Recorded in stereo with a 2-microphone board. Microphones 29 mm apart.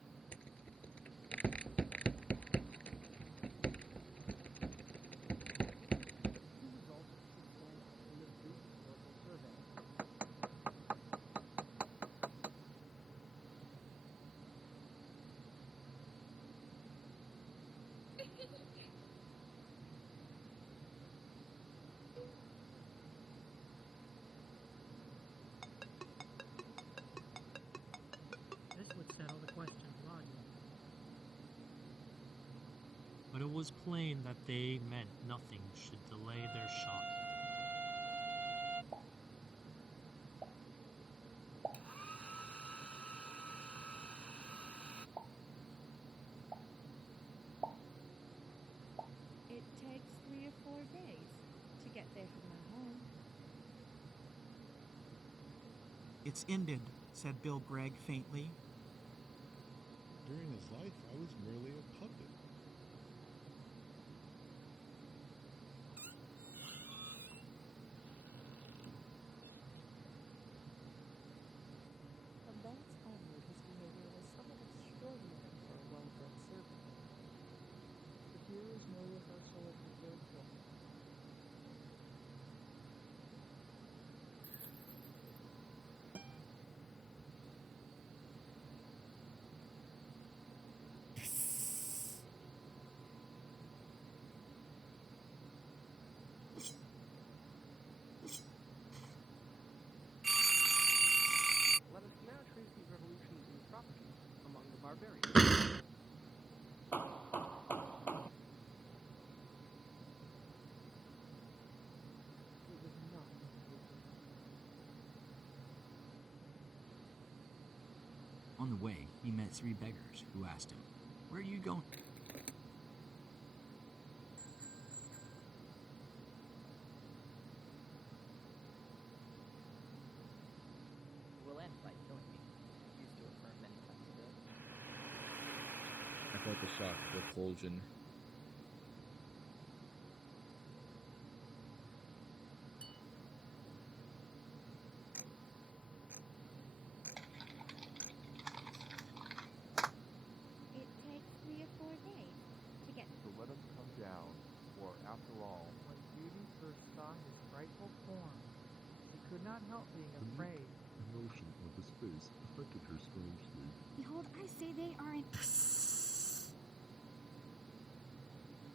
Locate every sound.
0.3 s a rattle: 50° left (ahead or behind)
6.6 s a man speaking: 40° right (ahead or behind)
9.8 s hammering: 55° right (ahead or behind)
18.2 s a giggle: 45° left (ahead or behind)
22.2 s a cowbell: 20° right (ahead or behind)
25.6 s a ringtone: 25° left (ahead or behind)
28.8 s a man speaking: 45° left (ahead or behind)
33.3 s a man speaking: 20° left (ahead or behind)
36.4 s a violin: 60° right (ahead or behind)
38.9 s a pop: 70° right (ahead or behind)
41.7 s a hair dryer: 45° left (ahead or behind)
45.2 s a pop: 55° right (ahead or behind)
49.5 s a woman speaking: 20° left (ahead or behind)
56.2 s a man speaking: 5° right (ahead or behind)
60.3 s a man speaking: 20° right (ahead or behind)
66.0 s a squeak: 70° right (ahead or behind)
72.5 s a woman speaking: 15° right (ahead or behind)
78.3 s a woman speaking: 45° right (ahead or behind)
84.4 s a bell: 55° right (ahead or behind)
86.2 s a guitar: 45° right (ahead or behind)
91.2 s a hiss: 5° left (ahead or behind)
96.5 s a whoosh: 20° left (ahead or behind)
100.2 s a phone ringing: 5° right (ahead or behind)
101.9 s a man speaking: 65° right (ahead or behind)
105.2 s a door slam: 30° left (ahead or behind)
106.9 s hammering: 70° left (ahead or behind)
112.7 s a woman speaking: 25° right (ahead or behind)
118.6 s a man speaking: 5° right (ahead or behind)
121.9 s crushing: 55° right (ahead or behind)
124.4 s a bicycle bell: 40° right (ahead or behind)
131.4 s a man speaking: 15° right (ahead or behind)
134.5 s a hair dryer: 75° right (ahead or behind)
136.3 s a man speaking: 15° right (ahead or behind)
142.8 s a bell: 35° left (ahead or behind)
145.1 s ticking: 80° right
147.2 s typing on a keyboard: 15° right (ahead or behind)
150.7 s a woman speaking: 40° right (ahead or behind)
153.2 s a man speaking: 25° left (ahead or behind)
155.8 s a woman speaking: 65° right (ahead or behind)
160.2 s a man speaking: 30° left (ahead or behind)
164.0 s a woman speaking: 25° right (ahead or behind)
165.3 s a hiss: 25° right (ahead or behind)